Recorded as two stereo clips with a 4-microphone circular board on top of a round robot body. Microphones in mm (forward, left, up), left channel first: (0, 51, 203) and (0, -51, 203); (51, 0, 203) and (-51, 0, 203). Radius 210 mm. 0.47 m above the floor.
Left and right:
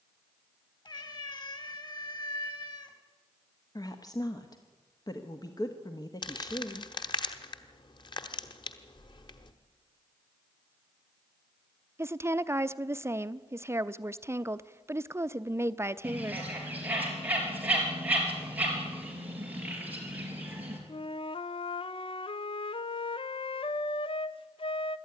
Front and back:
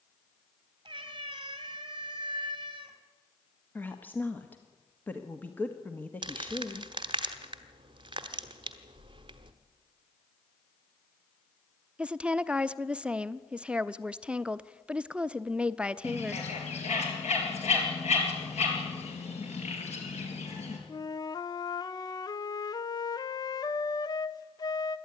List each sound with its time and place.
0.8 s a cat meowing: 135° left, 2 m
3.8 s a woman speaking: 65° left, 1.6 m
6.2 s crumpling: 135° left, 1.1 m
12.0 s a woman speaking: 115° right, 0.8 m
16.0 s a bird: 15° right, 4 m
20.9 s a flute: 55° left, 0.5 m